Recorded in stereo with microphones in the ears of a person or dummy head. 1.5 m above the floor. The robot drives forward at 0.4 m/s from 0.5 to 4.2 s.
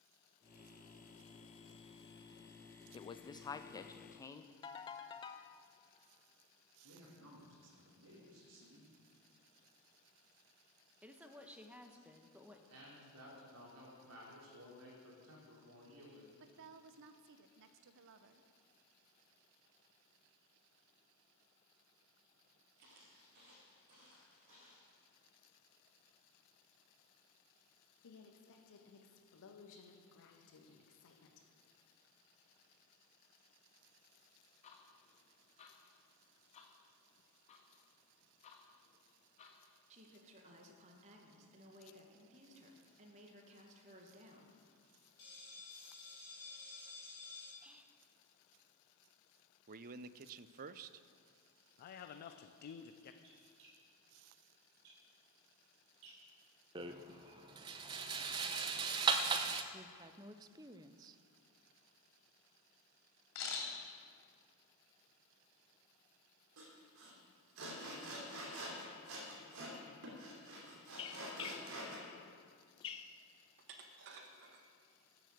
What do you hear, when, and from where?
2.9 s a man speaking: 20° left (ahead or behind), 0.5 m; by 4.5 s 10° left (ahead or behind), 1.0 m
4.6 s a ringtone: 30° left (ahead or behind), 0.7 m
6.8 s a man speaking: 80° right, 3 m
11.0 s a woman speaking: centre (ahead or behind), 1.1 m
12.7 s a man speaking: 85° right, 3.5 m
16.4 s a woman speaking: 65° right (ahead or behind), 0.8 m
22.8 s footsteps: 45° right (ahead or behind), 2 m; by 24.9 s 40° right (ahead or behind), 4.5 m
28.0 s a woman speaking: 65° left (ahead or behind), 1.7 m
34.6 s ticking: 30° left (ahead or behind), 1.4 m
39.9 s a woman speaking: 30° right (ahead or behind), 1.9 m
45.2 s a bell: 30° left (ahead or behind), 5.5 m
47.6 s whispering: 15° right (ahead or behind), 1.0 m
49.7 s a man speaking: 40° right (ahead or behind), 0.6 m
51.8 s a man speaking: 45° left (ahead or behind), 0.6 m
53.2 s a squeak: 55° right (ahead or behind), 2.5 m
56.8 s a rattle: 20° right (ahead or behind), 0.7 m
59.7 s a woman speaking: 10° right (ahead or behind), 0.6 m
63.4 s a camera shutter: 70° left (ahead or behind), 3 m
66.6 s sawing: 75° right (ahead or behind), 2.5 m
71.0 s a squeak: 35° left (ahead or behind), 0.5 m
73.6 s dishes clattering: 60° right (ahead or behind), 1.0 m